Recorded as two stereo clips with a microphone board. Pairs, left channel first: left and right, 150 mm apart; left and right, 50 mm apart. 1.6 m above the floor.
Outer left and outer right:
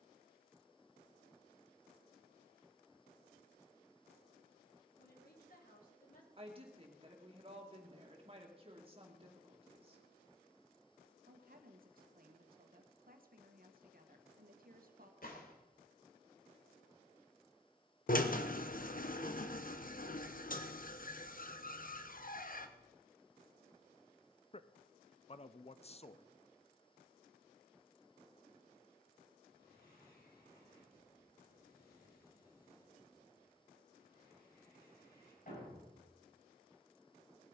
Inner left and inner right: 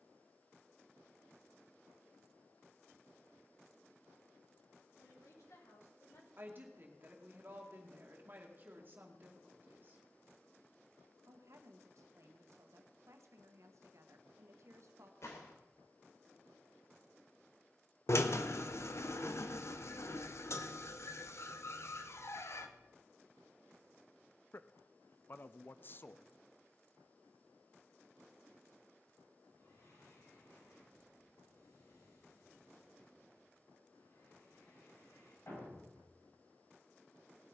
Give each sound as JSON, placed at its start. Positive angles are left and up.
{"t": 5.0, "sound": "a woman speaking", "side_deg": 75, "distance_m": 4.0}
{"t": 6.4, "sound": "a woman speaking", "side_deg": -35, "distance_m": 2.5}
{"t": 11.3, "sound": "a woman speaking", "side_deg": -65, "distance_m": 1.5}
{"t": 15.2, "sound": "a gunshot", "side_deg": 65, "distance_m": 2.5}
{"t": 18.1, "sound": "a drill", "side_deg": 60, "distance_m": 0.9}
{"t": 24.5, "sound": "a man speaking", "side_deg": 40, "distance_m": 0.6}
{"t": 29.5, "sound": "breathing", "side_deg": 75, "distance_m": 4.0}
{"t": 35.5, "sound": "a thud", "side_deg": 65, "distance_m": 6.0}